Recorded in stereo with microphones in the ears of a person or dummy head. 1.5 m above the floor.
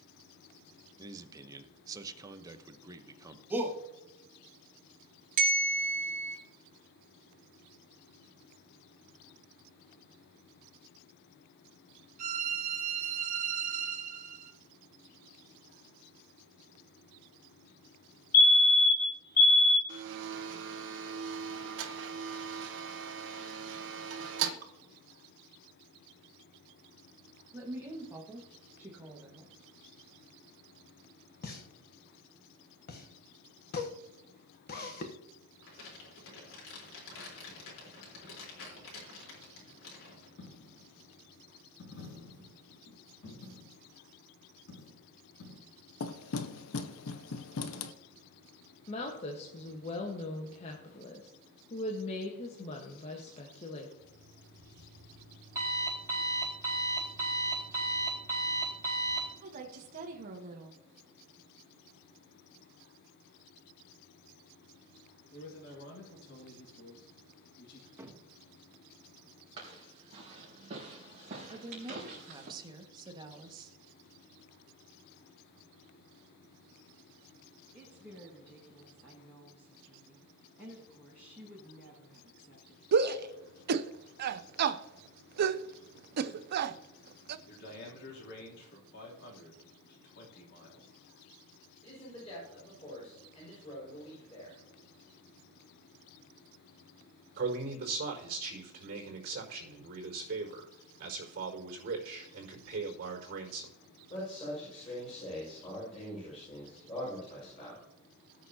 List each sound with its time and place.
1.0 s a man speaking: 20° right (ahead or behind), 1.0 m
3.5 s a shout: 10° right (ahead or behind), 2 m
5.4 s a bell: 45° right (ahead or behind), 3.5 m
12.2 s a violin: 45° right (ahead or behind), 1.0 m
18.3 s a fire alarm: 50° left (ahead or behind), 2 m
19.9 s a blender: 75° right (ahead or behind), 1.3 m
24.6 s dripping: 50° right (ahead or behind), 1.3 m
27.5 s a woman speaking: 10° right (ahead or behind), 1.7 m
31.4 s a pop: 55° left (ahead or behind), 1.1 m
35.6 s crumpling: 75° left (ahead or behind), 4 m
40.4 s a dropped coin: 70° left (ahead or behind), 4.5 m
46.0 s knocking: 85° left, 0.8 m
48.9 s a woman speaking: 40° left (ahead or behind), 1.4 m
54.0 s an alarm clock: 15° right (ahead or behind), 5 m
59.4 s a woman speaking: 45° right (ahead or behind), 1.3 m
65.3 s a man speaking: 55° left (ahead or behind), 2 m
68.0 s a cupboard door: 10° right (ahead or behind), 1.1 m
69.6 s footsteps: 30° right (ahead or behind), 4.5 m; by 72.5 s 50° right (ahead or behind), 4 m
71.5 s a woman speaking: 25° right (ahead or behind), 1.8 m
77.7 s a woman speaking: 10° left (ahead or behind), 6 m
82.9 s a shout: 55° right (ahead or behind), 0.6 m
87.5 s a man speaking: 65° left (ahead or behind), 3.5 m
91.8 s a man speaking: 35° left (ahead or behind), 6 m
97.4 s a man speaking: 55° right (ahead or behind), 4.5 m
104.1 s a man speaking: 45° left (ahead or behind), 5 m